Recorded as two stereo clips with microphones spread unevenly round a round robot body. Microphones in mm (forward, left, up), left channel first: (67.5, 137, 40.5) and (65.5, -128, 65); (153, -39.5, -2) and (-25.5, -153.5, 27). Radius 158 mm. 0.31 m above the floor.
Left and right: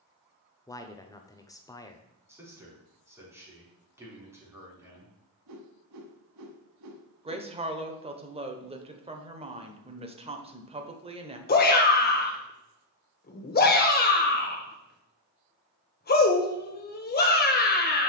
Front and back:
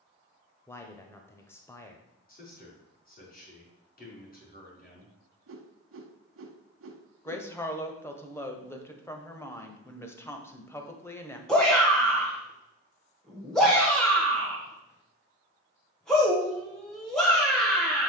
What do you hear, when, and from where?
0.7 s a man speaking: 55° left, 0.9 m
2.3 s a man speaking: 10° right, 4.5 m
5.5 s a whoosh: 125° right, 1.0 m
7.2 s a woman speaking: 30° right, 1.4 m
11.5 s a shout: 110° left, 1.1 m